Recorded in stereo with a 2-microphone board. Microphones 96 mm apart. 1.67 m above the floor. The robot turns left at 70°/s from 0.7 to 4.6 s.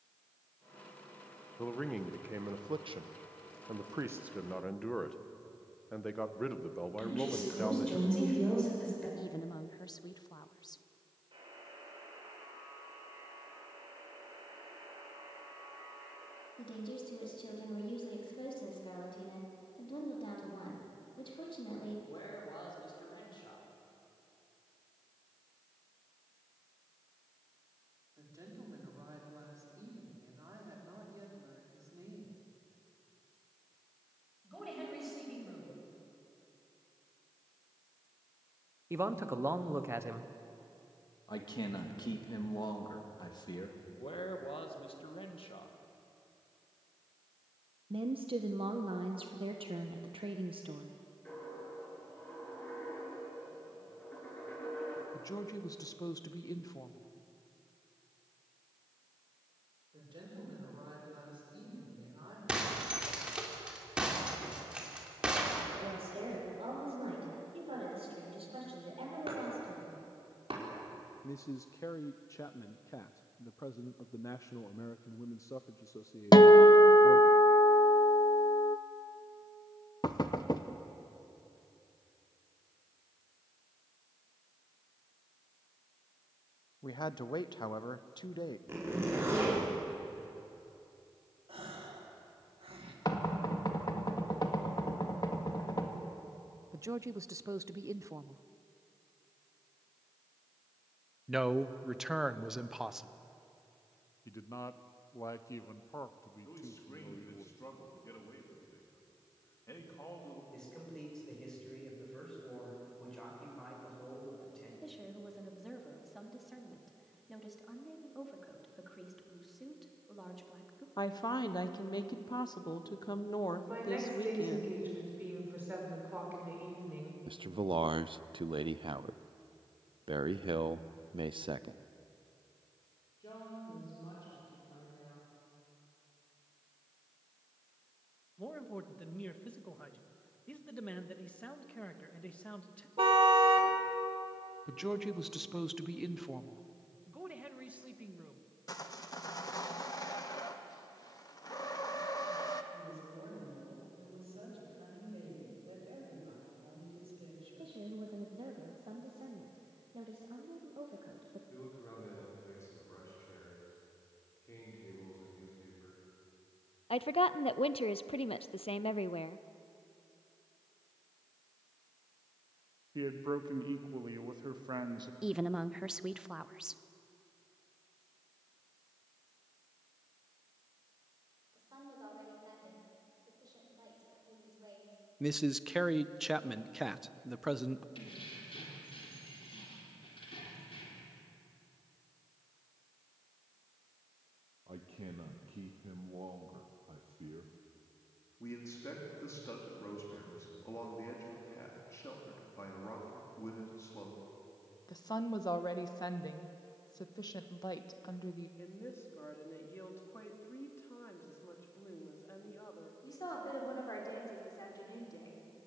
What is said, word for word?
The ringing became an affliction, and the priests could not endure it, and they got rid of the bell by rolling it down the hill. Jonesy feels as but even among her sweet flowers. The dangers to which children were usually exposed to this Valentina had dwindled down to one, which fortunately... Where was Mister Renshaw? A gentleman arrived last evening, and I have not yet learned his name. Go to Henry's sleeping room. Yvonne took a long look at him. I cannot keep him longer, I fear. Where was Mister Renshaw? Men stood in long lines for their turn at the trading store. But Georgie was disposed to be informal. The gentleman arrived last evening, and I have... George stared up with all his might. He thought it the strangest question that ever was asked of him. Missus Carrie Chapman Catt, the president of the National American Women's Suffrage Association, wrote... We had to wait, however, two days. But Georgie was disposed to be informal. No, return was impossible. He did not like even Park to be too familiar with struggle to get away from things. And he called to... This completes the history of the First War, which occupied the whole of the ten... Fisher, who was an observer of some discernment, noticed under the overcoat a creased blue suit, a large black boot. I find I can make it possible to come north My this next weekend. Day's engagement being for seven o'clock in the evening. Mister Villars to Lady Howard. Berry Hill, May second. John is much occupied now. More important than mere physical hygiene is the demand that a sound character and a sound temper... But Georgie was disposed to be informal. Go to Henry's sleeping room. He was born in the north and was such a funny baby that everybody combed his temperature. Fisher, who was an observer of some discernment, noticed under the overcoat the... He looked around the empty place of brush chairs, cane tables, and newspapers. I'd forgotten that winter is pretty much the same everywhere. He had broken equally with her friends, even among her sweet flowers. The sun was already setting, sufficient light to oppose his rays. Missus Carrie Chapman Catt, the president... I cannot keep him longer, I fear. We inspect the stunted roseberries along the edge of a path sheltered by a rough, wooded slope. The sun was already sending, sufficient light under the... In this garden it yields quite three times as much bloom as any other. We saw a bit of one of our dances this afternoon, Day.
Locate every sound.
1.6 s a man speaking: 25° left, 1.1 m; by 8.0 s 170° left, 1.1 m
7.0 s a woman speaking: 10° left (ahead or behind), 8 m
9.2 s a woman speaking: 45° left (ahead or behind), 0.8 m
11.3 s a buzzer: 65° right (ahead or behind), 8 m
16.6 s a woman speaking: 60° left (ahead or behind), 4 m
22.1 s a man speaking: 50° left (ahead or behind), 5 m
28.2 s a woman speaking: 35° right (ahead or behind), 4.5 m
34.4 s a woman speaking: centre (ahead or behind), 9 m
38.9 s a man speaking: 25° right (ahead or behind), 1.1 m
41.3 s a man speaking: 50° left (ahead or behind), 2 m
44.0 s a man speaking: 70° left (ahead or behind), 2 m
47.9 s a woman speaking: 65° right (ahead or behind), 1.1 m
51.2 s a dropped coin: 15° left (ahead or behind), 8 m
55.1 s a woman speaking: 40° left (ahead or behind), 1.3 m
59.9 s a woman speaking: 60° right (ahead or behind), 7 m
62.5 s breaking glass: 10° right (ahead or behind), 3 m
65.7 s a woman speaking: 85° right, 7.5 m
69.3 s chopping: 70° right (ahead or behind), 5 m
71.2 s a man speaking: 30° left (ahead or behind), 0.5 m
76.3 s a guitar: 45° left (ahead or behind), 0.7 m
80.0 s knocking: 45° left (ahead or behind), 1.0 m
86.8 s a man speaking: 50° left (ahead or behind), 0.6 m
88.7 s a zipper: 25° right (ahead or behind), 5 m
91.5 s a gasp: 70° right (ahead or behind), 2 m
93.0 s knocking: 45° left (ahead or behind), 1.9 m
96.7 s a woman speaking: 30° right (ahead or behind), 0.5 m
101.3 s a man speaking: 5° right (ahead or behind), 0.7 m
104.2 s a man speaking: 30° left (ahead or behind), 0.8 m
106.5 s a man speaking: 35° left (ahead or behind), 3 m
110.5 s a man speaking: 10° left (ahead or behind), 7 m
114.8 s a woman speaking: centre (ahead or behind), 2.5 m
121.0 s a woman speaking: 45° left (ahead or behind), 1.1 m
123.7 s a woman speaking: 20° right (ahead or behind), 5.5 m
127.3 s a man speaking: 60° right (ahead or behind), 0.6 m
133.2 s a woman speaking: 55° left (ahead or behind), 4.5 m
138.4 s a man speaking: 15° left (ahead or behind), 1.4 m
143.0 s a car horn: 65° right (ahead or behind), 2 m
144.7 s a woman speaking: 5° right (ahead or behind), 1.1 m
147.1 s a woman speaking: 15° right (ahead or behind), 1.7 m
148.7 s sawing: 40° left (ahead or behind), 1.2 m
152.7 s a woman speaking: 80° right, 10 m
157.6 s a woman speaking: 65° right (ahead or behind), 1.9 m
161.5 s a man speaking: 30° left (ahead or behind), 4.5 m
166.9 s a woman speaking: 80° left, 0.5 m
172.9 s a man speaking: 50° right (ahead or behind), 1.3 m
175.2 s a woman speaking: 10° right (ahead or behind), 0.6 m
181.5 s a woman speaking: 40° right (ahead or behind), 6.5 m
185.2 s a man speaking: 5° right (ahead or behind), 0.6 m
187.9 s keys jangling: 70° left (ahead or behind), 4 m
194.7 s a man speaking: 80° right, 1.1 m
198.4 s a man speaking: 30° left (ahead or behind), 3 m
204.9 s a woman speaking: 45° left (ahead or behind), 1.4 m
208.6 s a woman speaking: 30° left (ahead or behind), 2.5 m
213.0 s a woman speaking: 40° left (ahead or behind), 4.5 m